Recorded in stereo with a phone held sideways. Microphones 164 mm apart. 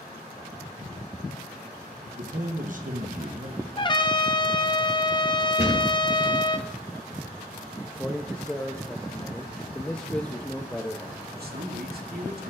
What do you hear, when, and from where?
2.2 s a man speaking: 55° right (ahead or behind), 0.9 m
3.8 s a trumpet: 30° left (ahead or behind), 0.6 m
5.6 s a thud: 75° right (ahead or behind), 4 m
7.9 s a man speaking: 10° left (ahead or behind), 0.7 m
11.3 s a man speaking: 75° right (ahead or behind), 2 m